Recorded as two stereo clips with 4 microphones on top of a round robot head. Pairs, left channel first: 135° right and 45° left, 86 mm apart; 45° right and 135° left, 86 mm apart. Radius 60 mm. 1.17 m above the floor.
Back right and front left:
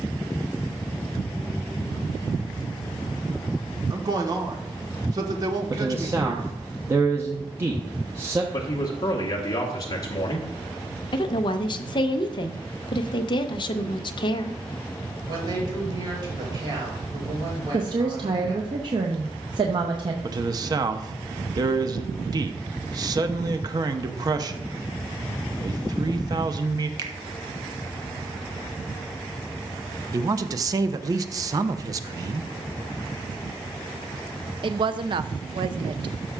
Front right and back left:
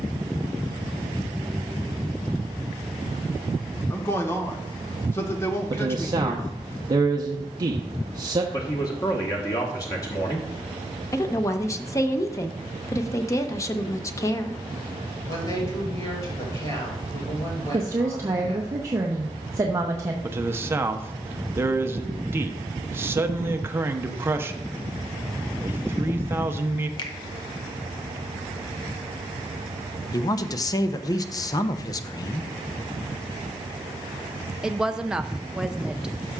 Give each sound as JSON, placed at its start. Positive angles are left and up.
{"t": 3.9, "sound": "a man speaking", "azimuth_deg": 10, "distance_m": 1.2}
{"t": 5.7, "sound": "a man speaking", "azimuth_deg": 100, "distance_m": 0.7}
{"t": 8.5, "sound": "a man speaking", "azimuth_deg": -90, "distance_m": 1.3}
{"t": 11.1, "sound": "a woman speaking", "azimuth_deg": -100, "distance_m": 0.7}
{"t": 15.3, "sound": "a woman speaking", "azimuth_deg": 5, "distance_m": 4.0}
{"t": 17.7, "sound": "a woman speaking", "azimuth_deg": 80, "distance_m": 0.7}
{"t": 20.2, "sound": "a man speaking", "azimuth_deg": 75, "distance_m": 0.8}
{"t": 27.0, "sound": "a finger snap", "azimuth_deg": -5, "distance_m": 0.8}
{"t": 30.1, "sound": "a woman speaking", "azimuth_deg": 0, "distance_m": 0.6}
{"t": 34.6, "sound": "a woman speaking", "azimuth_deg": 55, "distance_m": 0.6}